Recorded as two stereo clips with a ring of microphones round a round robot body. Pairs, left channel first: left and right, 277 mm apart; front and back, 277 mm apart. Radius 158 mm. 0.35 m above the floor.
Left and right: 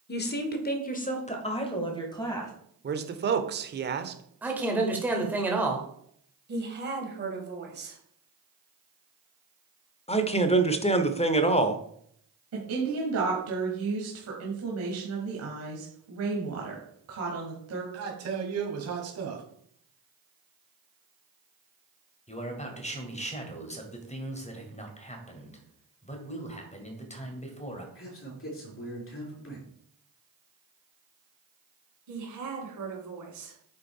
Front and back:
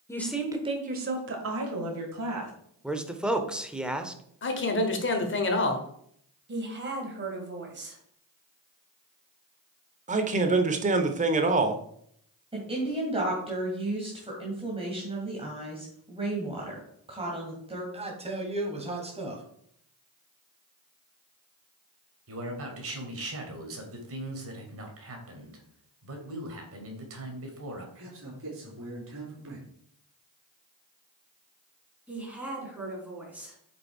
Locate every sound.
0.1 s a woman speaking: 70° left, 1.3 m; by 2.5 s 165° left, 3 m
2.8 s a man speaking: 95° right, 1.0 m
4.4 s a man speaking: 10° right, 1.6 m
6.5 s a woman speaking: 135° right, 2.5 m
10.1 s a man speaking: 140° left, 0.9 m
12.5 s a woman speaking: 110° right, 2 m
17.9 s a man speaking: 115° right, 2.5 m
22.3 s a man speaking: 150° left, 2 m
27.9 s a man speaking: 130° left, 4.5 m
32.1 s a woman speaking: 95° right, 4 m